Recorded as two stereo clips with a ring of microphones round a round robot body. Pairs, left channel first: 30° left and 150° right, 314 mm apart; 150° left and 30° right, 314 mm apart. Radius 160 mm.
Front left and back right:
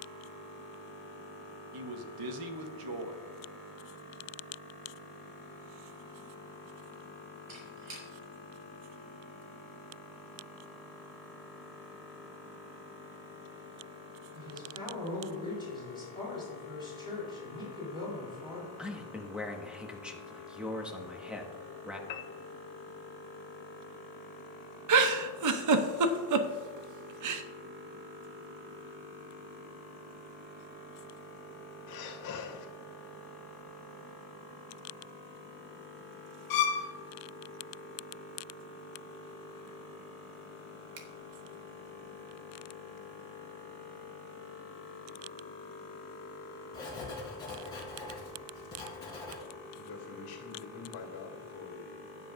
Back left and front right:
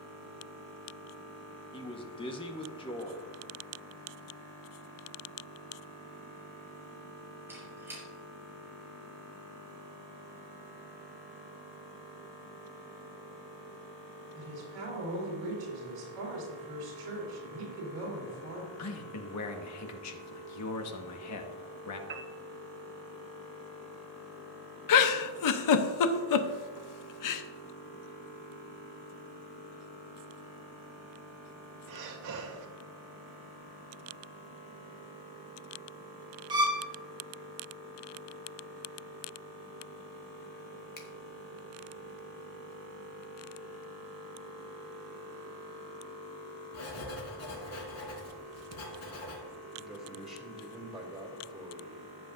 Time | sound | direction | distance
1.7 | a man speaking | 135° right | 1.2 m
7.5 | a squeak | 115° right | 5 m
14.3 | a woman speaking | 75° right | 4.5 m
18.8 | a man speaking | 125° left | 1.4 m
22.1 | a piano | 25° left | 0.7 m
24.9 | a giggle | straight behind | 0.8 m
31.9 | breathing | straight ahead | 1.3 m
36.5 | a violin | 45° left | 1.3 m
41.0 | a finger snap | 150° right | 1.3 m
46.7 | writing | 105° left | 4 m
49.8 | a man speaking | 60° left | 2.5 m